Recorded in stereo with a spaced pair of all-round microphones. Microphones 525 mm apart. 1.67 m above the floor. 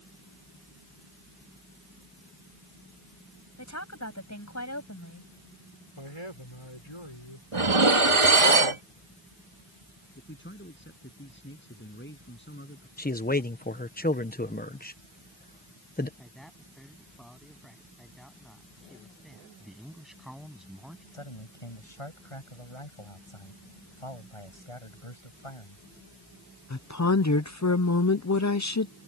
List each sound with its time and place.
3.6 s a woman speaking: 30° left (ahead or behind)
6.0 s a man speaking: 65° left (ahead or behind)
7.5 s dishes clattering: 70° right (ahead or behind)
10.2 s a man speaking: 20° left (ahead or behind)
13.0 s a man speaking: 15° left (ahead or behind)
16.2 s a man speaking: centre (ahead or behind)
19.6 s a man speaking: centre (ahead or behind)
21.1 s a man speaking: 80° left
26.7 s a woman speaking: 35° left (ahead or behind)